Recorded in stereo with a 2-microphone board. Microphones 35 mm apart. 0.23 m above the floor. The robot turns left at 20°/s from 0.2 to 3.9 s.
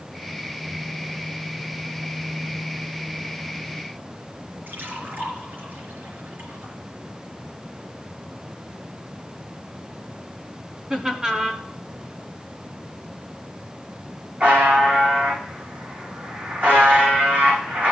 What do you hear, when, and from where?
4.7 s a splash: 70° right (ahead or behind), 4 m
10.9 s laughter: 20° right (ahead or behind), 1.0 m
14.4 s a buzzer: 50° right (ahead or behind), 7 m